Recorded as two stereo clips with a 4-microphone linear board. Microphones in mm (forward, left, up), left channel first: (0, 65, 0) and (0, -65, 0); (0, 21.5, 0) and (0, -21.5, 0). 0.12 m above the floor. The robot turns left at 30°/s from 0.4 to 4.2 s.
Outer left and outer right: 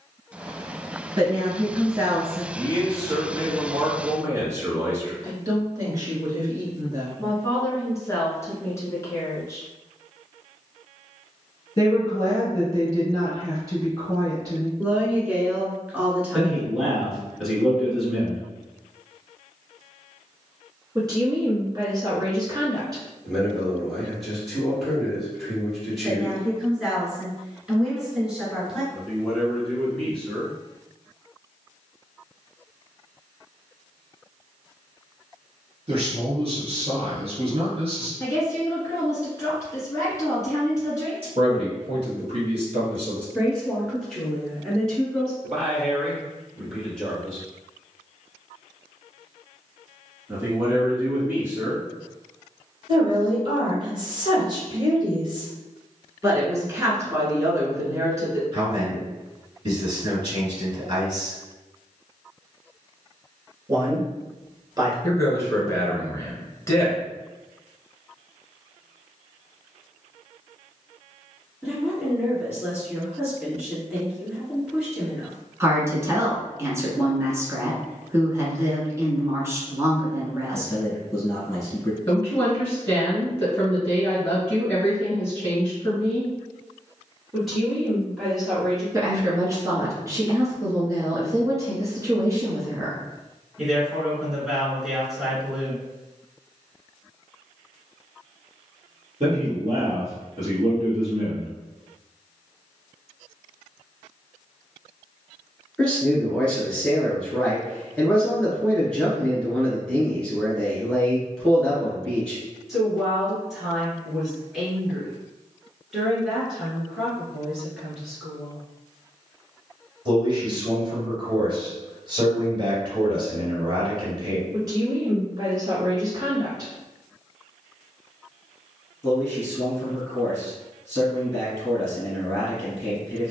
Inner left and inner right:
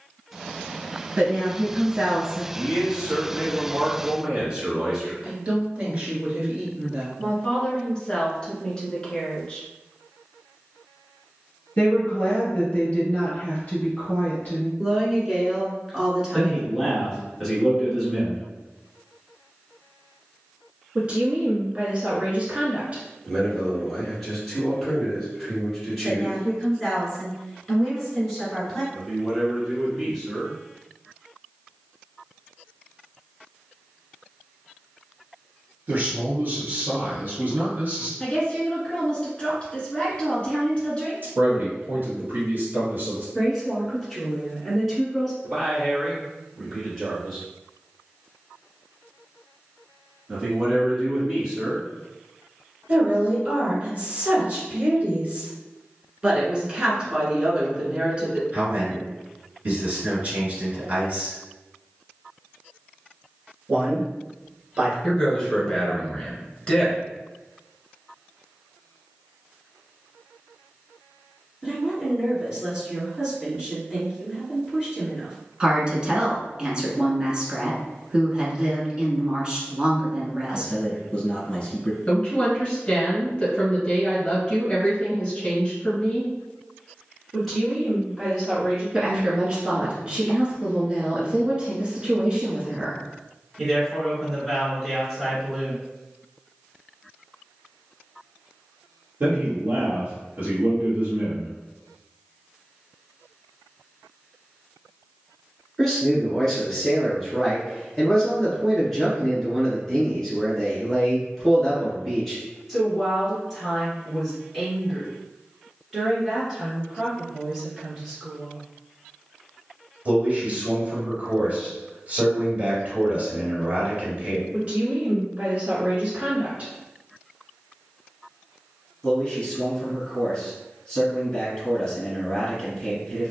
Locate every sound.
1.2 s a woman speaking: 120° right, 1.5 m; by 2.5 s 160° right, 1.5 m
2.6 s a man speaking: 25° right (ahead or behind), 1.3 m; by 5.1 s 20° right (ahead or behind), 1.3 m
5.2 s a woman speaking: 25° right (ahead or behind), 1.4 m
7.2 s a woman speaking: 20° left (ahead or behind), 1.2 m
11.8 s a woman speaking: 30° left (ahead or behind), 1.3 m
14.8 s a woman speaking: 10° right (ahead or behind), 1.1 m
16.3 s a man speaking: centre (ahead or behind), 1.7 m
20.9 s a woman speaking: 30° right (ahead or behind), 1.3 m
23.2 s a man speaking: centre (ahead or behind), 2.0 m
26.0 s a woman speaking: 5° right (ahead or behind), 1.8 m
28.9 s a man speaking: 5° left (ahead or behind), 1.4 m
35.9 s a man speaking: 50° right (ahead or behind), 1.7 m
38.2 s a woman speaking: 25° left (ahead or behind), 1.6 m
41.2 s a man speaking: 45° right (ahead or behind), 1.5 m
43.4 s a woman speaking: 5° left (ahead or behind), 1.1 m
45.4 s a man speaking: 5° left (ahead or behind), 2.0 m
50.3 s a man speaking: 15° right (ahead or behind), 1.5 m
52.9 s a woman speaking: 40° right (ahead or behind), 1.8 m
56.2 s a woman speaking: 25° right (ahead or behind), 1.2 m
58.5 s a man speaking: 35° right (ahead or behind), 1.9 m
63.7 s a man speaking: 30° right (ahead or behind), 1.4 m
65.0 s a man speaking: 20° left (ahead or behind), 1.2 m
71.6 s a woman speaking: 10° right (ahead or behind), 2.0 m
75.6 s a woman speaking: 20° right (ahead or behind), 1.1 m
80.5 s a man speaking: 25° left (ahead or behind), 1.5 m
82.1 s a woman speaking: 20° left (ahead or behind), 1.4 m
87.3 s a woman speaking: centre (ahead or behind), 1.9 m
88.9 s a woman speaking: 25° right (ahead or behind), 1.2 m
93.6 s a man speaking: 5° right (ahead or behind), 1.8 m
99.2 s a man speaking: 40° right (ahead or behind), 1.4 m
105.8 s a man speaking: 10° left (ahead or behind), 1.5 m
112.7 s a woman speaking: centre (ahead or behind), 1.7 m
115.9 s a woman speaking: 5° right (ahead or behind), 1.6 m
120.0 s a man speaking: 35° right (ahead or behind), 2.0 m
124.5 s a woman speaking: 30° right (ahead or behind), 1.5 m
129.0 s a man speaking: 20° left (ahead or behind), 1.6 m